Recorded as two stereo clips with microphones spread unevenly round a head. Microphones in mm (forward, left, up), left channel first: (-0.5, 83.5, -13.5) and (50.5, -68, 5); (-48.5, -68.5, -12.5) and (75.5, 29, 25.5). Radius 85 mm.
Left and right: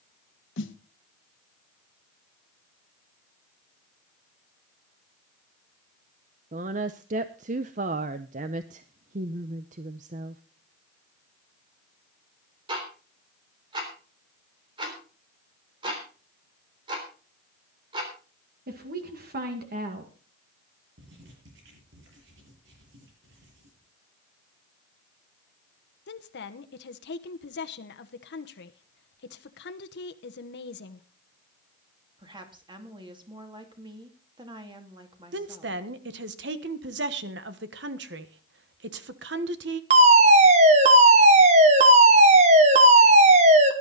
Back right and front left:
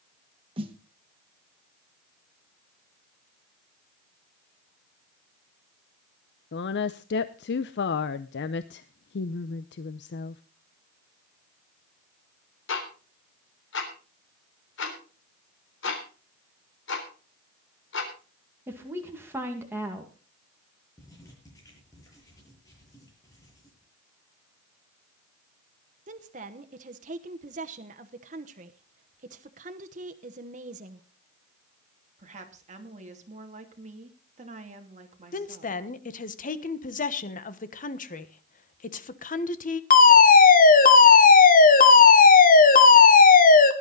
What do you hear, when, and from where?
0.6 s a snare drum: 100° left, 1.3 m
6.5 s a woman speaking: 120° right, 0.6 m
12.7 s ticking: 135° right, 4 m
18.7 s a woman speaking: 40° right, 1.9 m
21.0 s writing: 70° right, 7.5 m
26.1 s a woman speaking: 90° left, 1.0 m
32.2 s a woman speaking: 10° right, 2.5 m
35.3 s a woman speaking: 105° right, 1.3 m
39.9 s a fire alarm: 125° right, 1.5 m